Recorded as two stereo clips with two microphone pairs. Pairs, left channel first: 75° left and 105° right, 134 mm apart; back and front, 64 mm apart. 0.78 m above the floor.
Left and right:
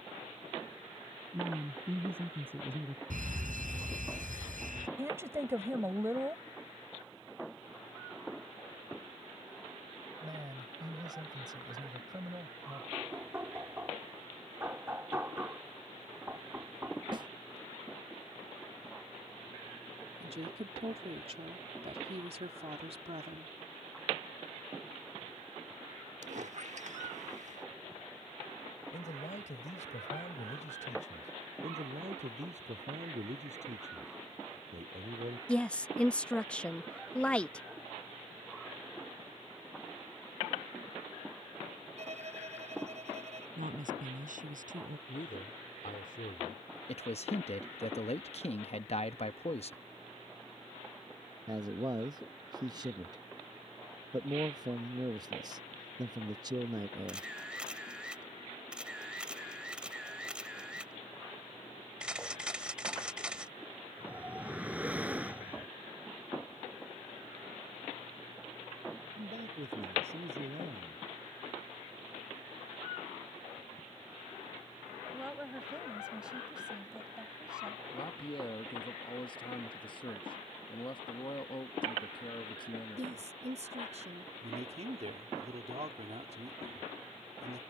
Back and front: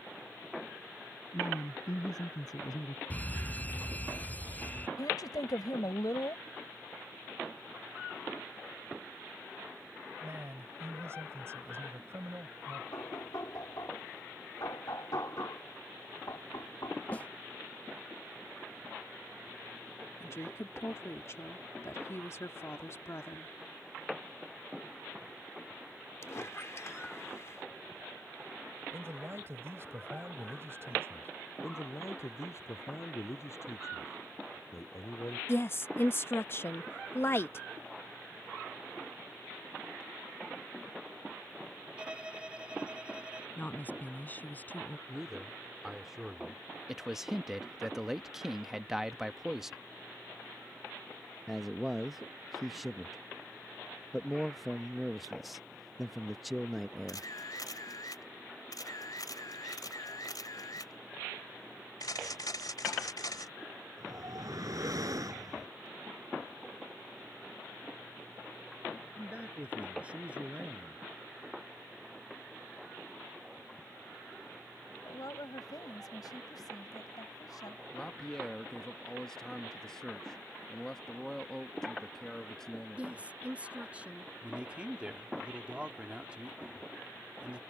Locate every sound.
1.3 s a man speaking: straight behind
3.1 s a fire alarm: 115° right
5.0 s a woman speaking: 175° right
10.2 s a man speaking: 45° right
12.9 s knocking: 175° right
17.1 s a snare drum: 130° right
20.2 s a woman speaking: 140° right
26.2 s a squeak: 130° right
28.9 s a man speaking: 50° left
31.6 s a man speaking: 135° right
35.5 s a woman speaking: 155° left
42.0 s a violin: 75° right
43.6 s a woman speaking: 115° right
45.1 s a man speaking: 85° left
46.9 s a man speaking: 80° left
51.5 s a man speaking: 85° right
57.1 s a camera shutter: 170° left
64.0 s a whoosh: 25° right
69.2 s a man speaking: 70° right
75.0 s a woman speaking: 170° left
77.9 s a man speaking: 105° left
83.0 s a woman speaking: 70° right
84.4 s a man speaking: 70° right